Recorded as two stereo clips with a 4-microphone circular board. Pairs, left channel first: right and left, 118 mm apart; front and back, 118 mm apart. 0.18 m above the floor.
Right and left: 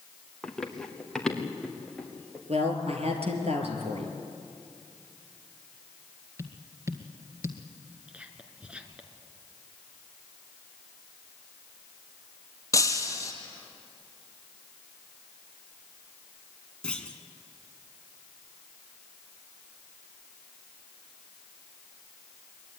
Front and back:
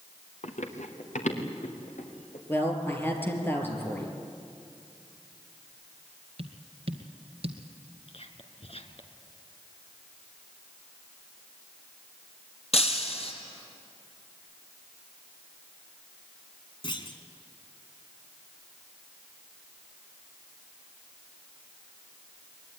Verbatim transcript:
Well, I had ten thousand for you.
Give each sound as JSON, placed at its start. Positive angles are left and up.
{"t": 0.4, "sound": "running footsteps", "azimuth_deg": -5, "distance_m": 2.5}
{"t": 2.5, "sound": "a woman speaking", "azimuth_deg": 70, "distance_m": 4.0}
{"t": 6.4, "sound": "tapping", "azimuth_deg": 150, "distance_m": 1.9}
{"t": 8.1, "sound": "whispering", "azimuth_deg": 10, "distance_m": 2.5}
{"t": 12.7, "sound": "breaking glass", "azimuth_deg": -30, "distance_m": 2.0}
{"t": 16.8, "sound": "a clunk", "azimuth_deg": -10, "distance_m": 2.0}